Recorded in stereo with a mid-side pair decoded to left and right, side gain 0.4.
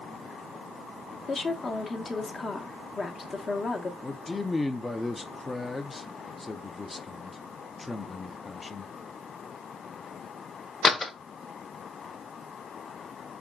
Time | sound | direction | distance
1.3 | a woman speaking | 45° left | 1.0 m
4.0 | a man speaking | 20° left | 0.5 m
10.8 | a door slam | 40° left | 0.6 m